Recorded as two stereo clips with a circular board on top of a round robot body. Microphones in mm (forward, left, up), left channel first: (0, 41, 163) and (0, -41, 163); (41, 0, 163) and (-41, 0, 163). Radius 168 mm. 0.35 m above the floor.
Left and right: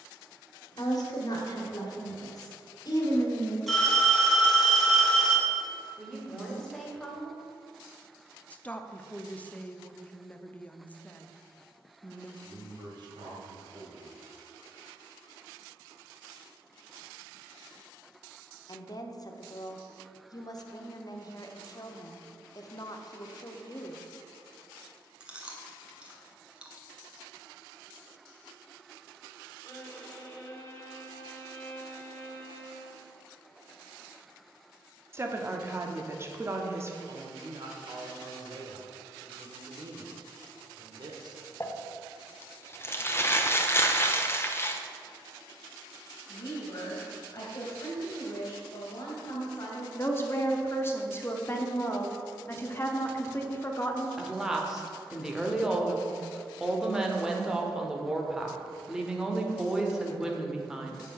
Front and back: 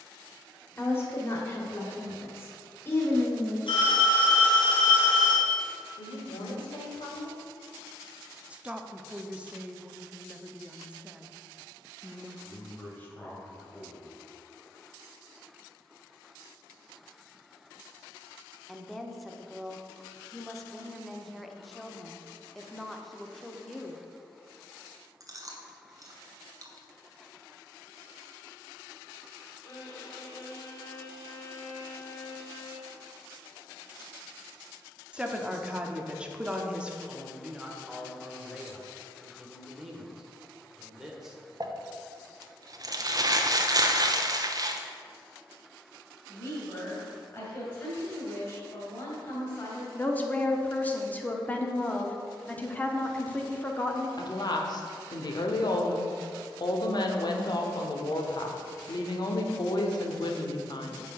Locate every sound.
0.8 s a woman speaking: 55° left, 2 m
3.7 s a phone ringing: straight ahead, 3 m
6.0 s a woman speaking: 5° left, 2 m
8.5 s a woman speaking: 130° left, 0.8 m
12.4 s a man speaking: 70° right, 2.5 m
18.7 s a woman speaking: 90° left, 1.1 m
25.2 s chewing: 165° right, 1.5 m
29.6 s a violin: 35° left, 2 m
35.1 s a woman speaking: 110° right, 1.2 m
37.1 s a man speaking: 95° right, 1.7 m
41.6 s crumpling: 145° left, 0.9 m
46.3 s a woman speaking: 60° left, 2.5 m
50.0 s a woman speaking: 55° left, 1.3 m
54.2 s a woman speaking: 10° right, 1.4 m